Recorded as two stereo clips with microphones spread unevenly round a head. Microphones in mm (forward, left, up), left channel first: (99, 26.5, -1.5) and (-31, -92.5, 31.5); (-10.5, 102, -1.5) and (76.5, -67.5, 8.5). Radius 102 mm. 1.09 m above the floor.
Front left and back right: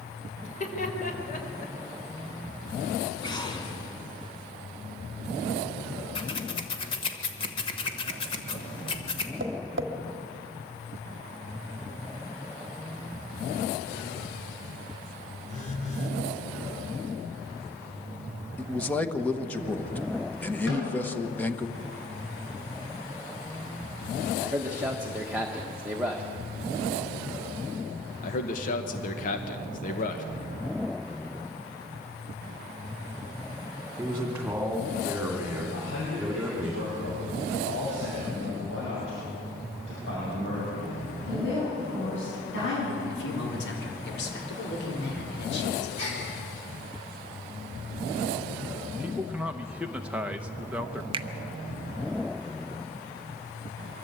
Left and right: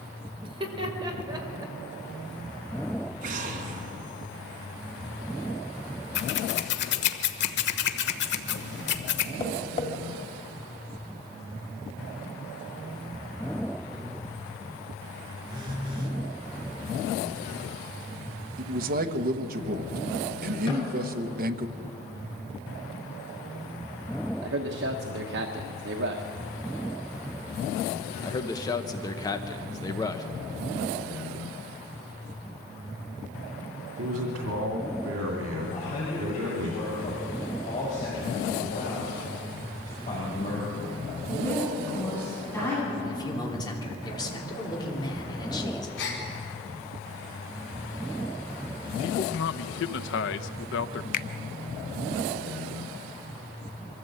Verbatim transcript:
It was like a little Gibraltar, an any vessel anchored. I heard the shouts of their captain as they rushed. I heard the shouts of their captain as they rushed. It was a tall barrier, all sections found murder. Was dying a few moments after a respectable-looking man in sheets. People cannot be hypnotized without their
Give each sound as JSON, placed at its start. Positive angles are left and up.
{"t": 0.4, "sound": "laughter", "azimuth_deg": -5, "distance_m": 4.0}
{"t": 3.2, "sound": "an explosion", "azimuth_deg": -25, "distance_m": 2.5}
{"t": 6.2, "sound": "scissors", "azimuth_deg": 110, "distance_m": 1.2}
{"t": 9.4, "sound": "tapping", "azimuth_deg": 180, "distance_m": 1.3}
{"t": 15.5, "sound": "a phone buzzing", "azimuth_deg": 0, "distance_m": 3.5}
{"t": 18.6, "sound": "a man speaking", "azimuth_deg": -30, "distance_m": 1.2}
{"t": 20.7, "sound": "a snare drum", "azimuth_deg": 55, "distance_m": 9.5}
{"t": 24.4, "sound": "a man speaking", "azimuth_deg": -50, "distance_m": 1.3}
{"t": 28.2, "sound": "a man speaking", "azimuth_deg": 50, "distance_m": 1.2}
{"t": 34.0, "sound": "a man speaking", "azimuth_deg": -55, "distance_m": 2.5}
{"t": 35.7, "sound": "a man speaking", "azimuth_deg": 70, "distance_m": 5.5}
{"t": 41.3, "sound": "a woman speaking", "azimuth_deg": 40, "distance_m": 9.5}
{"t": 43.0, "sound": "a man speaking", "azimuth_deg": 50, "distance_m": 3.5}
{"t": 46.0, "sound": "a gasp", "azimuth_deg": 95, "distance_m": 4.5}
{"t": 49.0, "sound": "a man speaking", "azimuth_deg": 135, "distance_m": 0.7}
{"t": 51.1, "sound": "a finger snap", "azimuth_deg": 155, "distance_m": 0.6}